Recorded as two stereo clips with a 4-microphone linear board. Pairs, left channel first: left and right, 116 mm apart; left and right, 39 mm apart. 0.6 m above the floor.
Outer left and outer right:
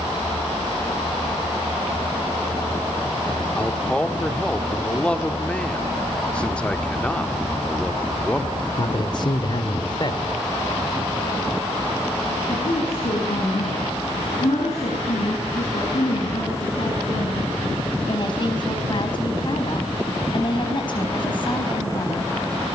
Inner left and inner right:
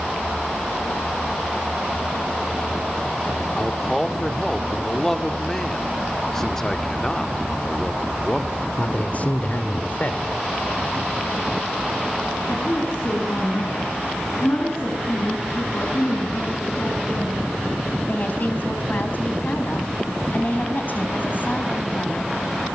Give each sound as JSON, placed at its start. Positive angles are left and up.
{"t": 3.6, "sound": "a man speaking", "side_deg": 10, "distance_m": 1.5}
{"t": 8.8, "sound": "a man speaking", "side_deg": 40, "distance_m": 1.7}
{"t": 12.5, "sound": "a woman speaking", "side_deg": 80, "distance_m": 6.5}
{"t": 18.1, "sound": "a woman speaking", "side_deg": 45, "distance_m": 4.5}